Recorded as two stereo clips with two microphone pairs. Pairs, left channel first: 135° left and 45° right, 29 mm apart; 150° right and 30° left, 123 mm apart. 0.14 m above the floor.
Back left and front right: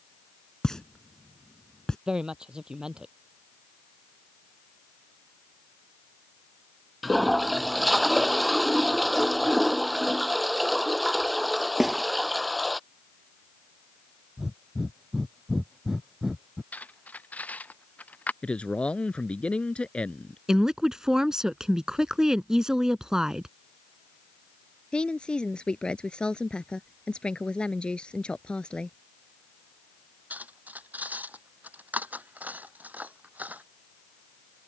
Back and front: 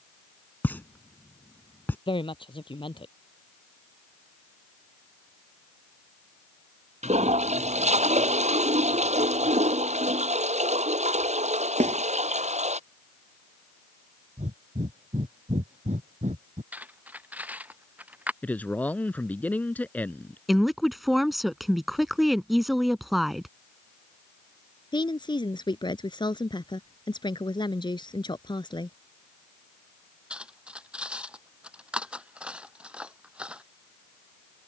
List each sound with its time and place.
0.6 s a pop: 165° left
2.1 s a woman speaking: 105° right
7.0 s a toilet flushing: 45° left
11.8 s a snare drum: 35° left
14.4 s breathing: 30° left
16.7 s cutlery clinking: 110° left
18.4 s a man speaking: 140° left
20.5 s a woman speaking: 60° right
24.9 s a woman speaking: 175° left
30.3 s cutlery clinking: 50° right